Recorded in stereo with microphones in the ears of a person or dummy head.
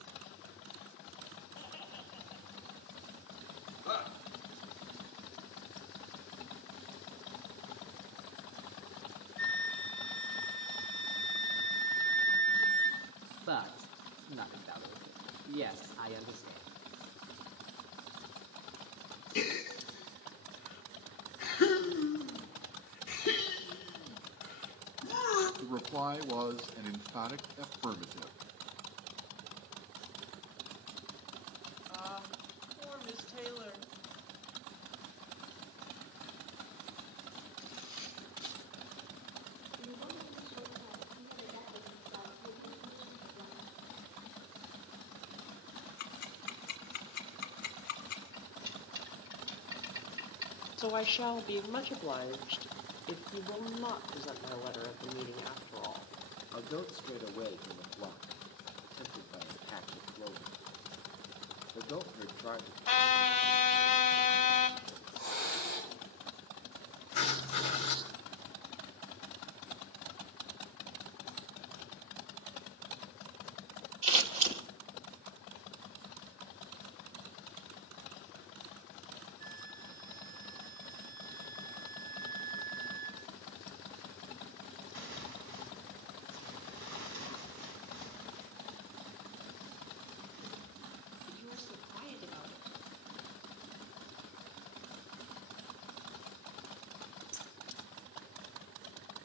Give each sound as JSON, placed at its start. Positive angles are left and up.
{"t": 1.6, "sound": "laughter", "side_deg": 15, "distance_m": 5.0}
{"t": 3.9, "sound": "a shout", "side_deg": 60, "distance_m": 1.4}
{"t": 9.4, "sound": "a flute", "side_deg": 5, "distance_m": 2.5}
{"t": 13.5, "sound": "a man speaking", "side_deg": -65, "distance_m": 1.0}
{"t": 19.4, "sound": "a gasp", "side_deg": 55, "distance_m": 1.4}
{"t": 25.6, "sound": "a man speaking", "side_deg": -20, "distance_m": 0.6}
{"t": 31.9, "sound": "a woman speaking", "side_deg": -5, "distance_m": 2.0}
{"t": 37.6, "sound": "a camera shutter", "side_deg": -20, "distance_m": 7.5}
{"t": 39.8, "sound": "a woman speaking", "side_deg": -35, "distance_m": 9.5}
{"t": 46.0, "sound": "ticking", "side_deg": 60, "distance_m": 2.0}
{"t": 48.3, "sound": "cutlery clinking", "side_deg": -20, "distance_m": 1.7}
{"t": 50.8, "sound": "a woman speaking", "side_deg": 30, "distance_m": 1.1}
{"t": 56.5, "sound": "a man speaking", "side_deg": 20, "distance_m": 1.0}
{"t": 62.9, "sound": "a trumpet", "side_deg": 40, "distance_m": 2.0}
{"t": 64.8, "sound": "a hiss", "side_deg": -70, "distance_m": 5.0}
{"t": 67.1, "sound": "writing", "side_deg": 35, "distance_m": 3.5}
{"t": 74.0, "sound": "scissors", "side_deg": -35, "distance_m": 3.0}
{"t": 79.4, "sound": "a flute", "side_deg": -20, "distance_m": 5.0}
{"t": 85.0, "sound": "tearing paper", "side_deg": -75, "distance_m": 3.0}
{"t": 91.3, "sound": "a woman speaking", "side_deg": -35, "distance_m": 4.5}
{"t": 97.3, "sound": "keys jangling", "side_deg": -65, "distance_m": 1.8}